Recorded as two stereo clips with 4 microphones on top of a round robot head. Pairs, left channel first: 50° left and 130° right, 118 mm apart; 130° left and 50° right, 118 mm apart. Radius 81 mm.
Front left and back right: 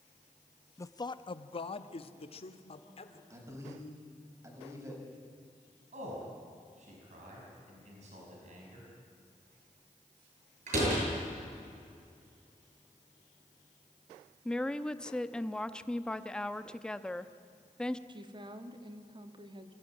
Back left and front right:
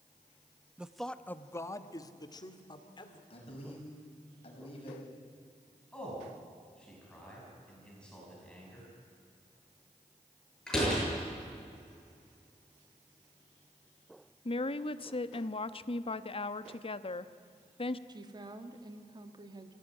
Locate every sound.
0.8 s a man speaking: 20° left, 0.6 m; by 3.2 s 80° left, 2 m
3.3 s a man speaking: 165° left, 5.5 m
5.9 s a man speaking: 150° right, 6.5 m
10.7 s a door slam: 145° right, 8.5 m
14.4 s a woman speaking: 135° left, 0.8 m
18.1 s a woman speaking: 95° right, 1.6 m